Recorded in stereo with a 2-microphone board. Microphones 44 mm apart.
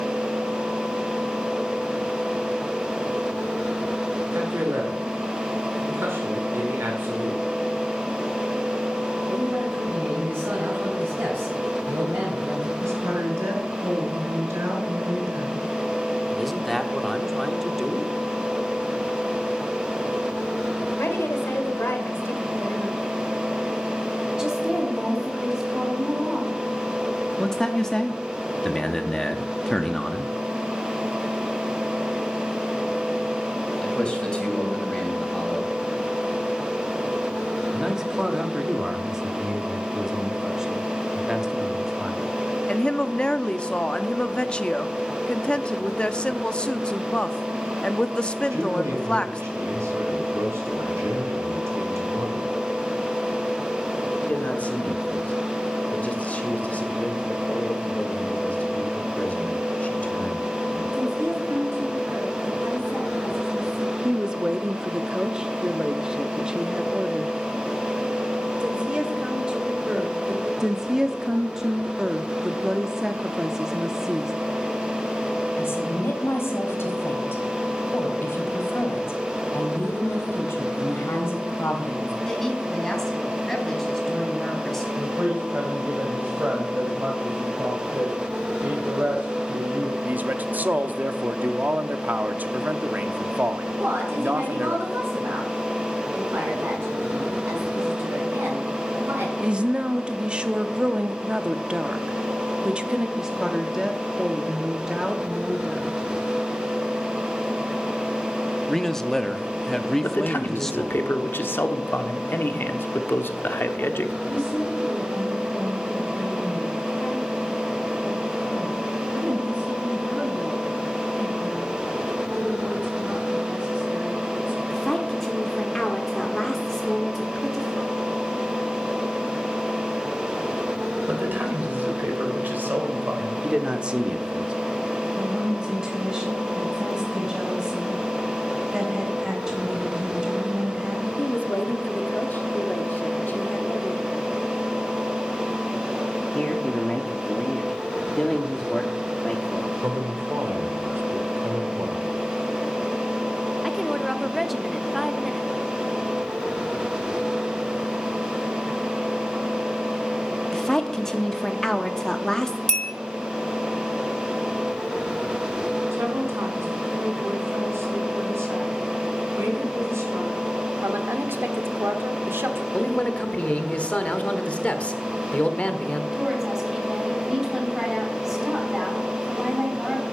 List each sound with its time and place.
4.3 s a man speaking: 65° right (ahead or behind), 2 m
9.3 s a man speaking: 60° right (ahead or behind), 4.5 m
12.8 s a woman speaking: 85° right, 7.5 m
16.3 s a man speaking: 5° left (ahead or behind), 1.4 m
21.0 s a woman speaking: 60° left (ahead or behind), 2.5 m
24.4 s a woman speaking: 20° right (ahead or behind), 4.5 m
27.4 s a man speaking: 15° left (ahead or behind), 0.7 m
33.8 s a man speaking: 20° left (ahead or behind), 2.5 m
37.7 s a man speaking: 15° right (ahead or behind), 1.5 m
42.7 s a woman speaking: 20° left (ahead or behind), 0.6 m
48.5 s a man speaking: 85° right, 4.5 m
54.2 s a man speaking: 40° left (ahead or behind), 2.5 m
60.9 s a woman speaking: 85° right, 7.5 m
64.0 s a woman speaking: 20° right (ahead or behind), 0.7 m
68.6 s a woman speaking: 20° right (ahead or behind), 2.5 m
70.6 s a woman speaking: 15° right (ahead or behind), 0.7 m
75.6 s a woman speaking: 70° left (ahead or behind), 3.5 m
82.2 s a woman speaking: 10° left (ahead or behind), 5 m
85.0 s a man speaking: 45° right (ahead or behind), 2.5 m
90.0 s a man speaking: 45° right (ahead or behind), 0.8 m
93.8 s a woman speaking: 70° right (ahead or behind), 6 m
99.4 s a woman speaking: 25° right (ahead or behind), 0.8 m
103.2 s a woman speaking: 15° right (ahead or behind), 1.0 m
108.7 s a man speaking: 5° left (ahead or behind), 0.6 m
110.0 s a man speaking: 55° left (ahead or behind), 1.2 m
114.2 s a woman speaking: 30° left (ahead or behind), 3.5 m
119.1 s a woman speaking: 45° right (ahead or behind), 6 m
124.7 s a woman speaking: 5° left (ahead or behind), 1.4 m
131.1 s a man speaking: 50° right (ahead or behind), 3 m
133.4 s a man speaking: 25° right (ahead or behind), 1.2 m
135.2 s a woman speaking: 20° right (ahead or behind), 4 m
141.2 s a woman speaking: 50° left (ahead or behind), 1.4 m
146.3 s a man speaking: 15° left (ahead or behind), 1.1 m
149.8 s a man speaking: 60° right (ahead or behind), 2 m
153.6 s a woman speaking: 5° right (ahead or behind), 1.0 m
160.5 s a woman speaking: 10° left (ahead or behind), 1.2 m
162.7 s a bell: 15° left (ahead or behind), 2.0 m
165.9 s a woman speaking: 75° right (ahead or behind), 5.5 m
170.8 s a woman speaking: 65° right (ahead or behind), 1.4 m
172.7 s a man speaking: 30° left (ahead or behind), 1.4 m
176.1 s a woman speaking: 20° right (ahead or behind), 4.5 m